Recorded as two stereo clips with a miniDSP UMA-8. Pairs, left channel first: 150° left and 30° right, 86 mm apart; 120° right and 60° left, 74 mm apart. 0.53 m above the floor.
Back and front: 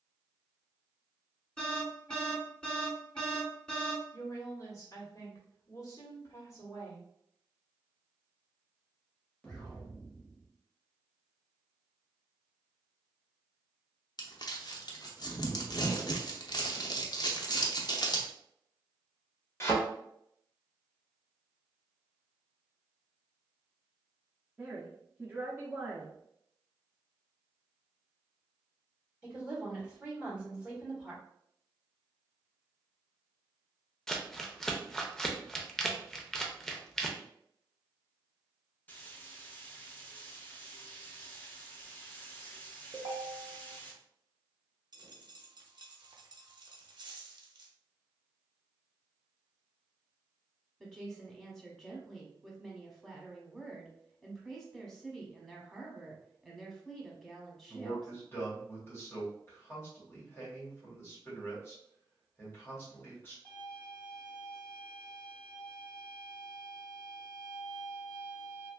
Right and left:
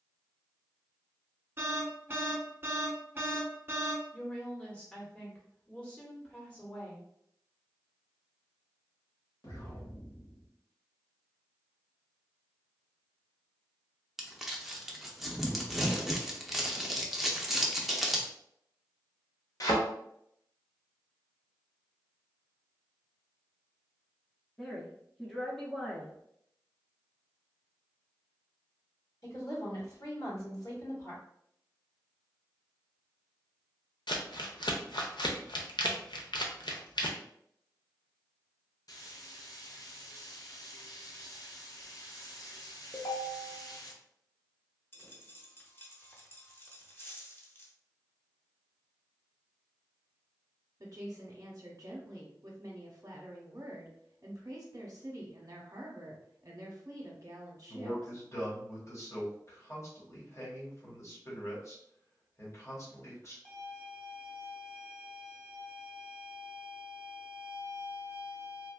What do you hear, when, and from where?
1.6 s an alarm: 75° left, 1.3 m
4.1 s a woman speaking: 175° left, 1.4 m
9.4 s an explosion: 130° right, 1.4 m
14.2 s crumpling: 145° left, 0.6 m
19.6 s a thud: 150° right, 0.8 m
24.6 s a woman speaking: 50° right, 0.7 m
29.2 s a woman speaking: 105° right, 1.6 m
34.1 s crumpling: 125° right, 0.5 m
38.9 s frying: 140° right, 0.7 m
42.9 s a ringtone: 85° right, 0.8 m
44.9 s a dropped coin: 60° right, 0.7 m
50.8 s a woman speaking: 55° left, 0.9 m
57.7 s a man speaking: 155° right, 1.7 m
63.5 s a violin: 165° left, 0.8 m